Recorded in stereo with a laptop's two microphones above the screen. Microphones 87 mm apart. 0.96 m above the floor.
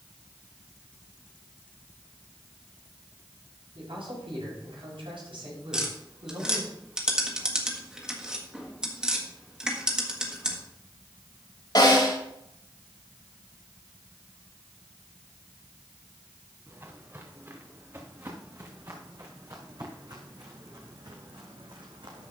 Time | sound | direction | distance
3.8 | a man speaking | 85° right | 7 m
5.7 | tapping | 10° right (ahead or behind) | 1.6 m
11.8 | a snare drum | 50° left (ahead or behind) | 4.5 m
16.7 | footsteps | 30° right (ahead or behind) | 5 m